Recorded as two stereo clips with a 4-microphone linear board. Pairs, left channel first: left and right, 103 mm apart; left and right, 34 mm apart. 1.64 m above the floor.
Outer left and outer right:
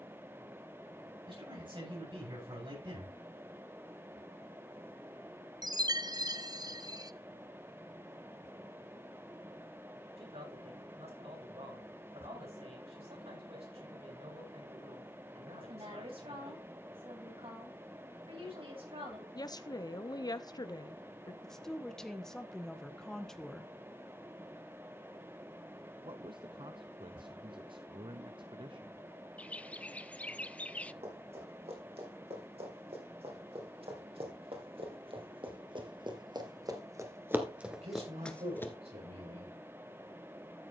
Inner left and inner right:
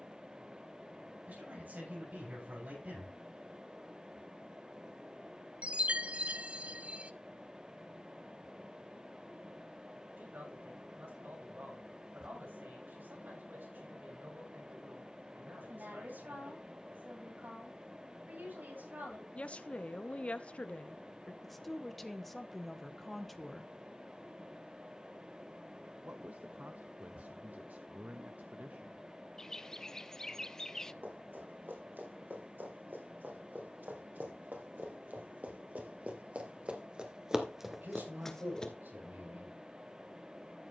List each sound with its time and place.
1.3 s a man speaking: 55° right (ahead or behind), 7.5 m
5.6 s a chime: 40° right (ahead or behind), 0.6 m
10.2 s a man speaking: 75° right (ahead or behind), 7.5 m
15.5 s a woman speaking: 70° right (ahead or behind), 9 m
19.4 s a woman speaking: 40° left (ahead or behind), 0.9 m
21.4 s a woman speaking: 5° left (ahead or behind), 1.4 m
26.1 s a man speaking: 50° right (ahead or behind), 0.7 m
29.4 s a bird: 15° left (ahead or behind), 0.5 m
31.0 s running footsteps: 75° right (ahead or behind), 6.5 m; by 38.8 s 25° left (ahead or behind), 1.7 m
37.8 s a man speaking: 85° right, 8 m